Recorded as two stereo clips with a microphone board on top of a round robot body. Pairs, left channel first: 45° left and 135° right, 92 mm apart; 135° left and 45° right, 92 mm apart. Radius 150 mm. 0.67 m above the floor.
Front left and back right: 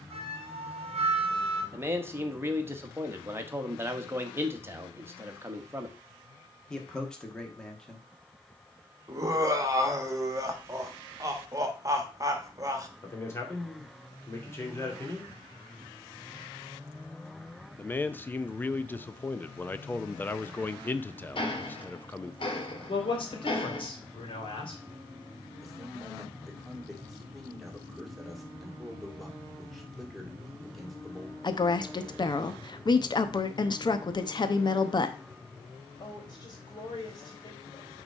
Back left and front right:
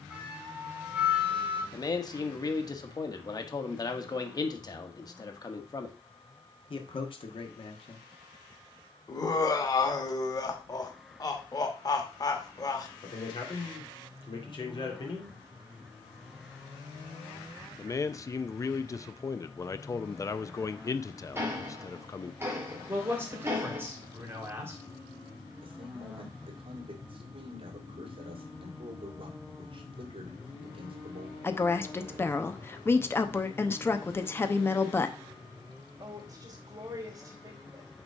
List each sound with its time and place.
0.1 s a flute: 125° right, 0.8 m
1.7 s a man speaking: 165° left, 1.4 m
6.7 s a man speaking: 130° left, 1.4 m
9.1 s laughter: 175° left, 1.5 m
13.0 s a man speaking: 105° left, 2.5 m
17.8 s a man speaking: 105° left, 0.6 m
21.4 s ticking: 20° left, 2 m
22.9 s a man speaking: 20° left, 3 m
25.6 s a man speaking: 45° right, 2 m
31.4 s a woman speaking: 75° left, 0.9 m
36.0 s a woman speaking: 10° left, 3.5 m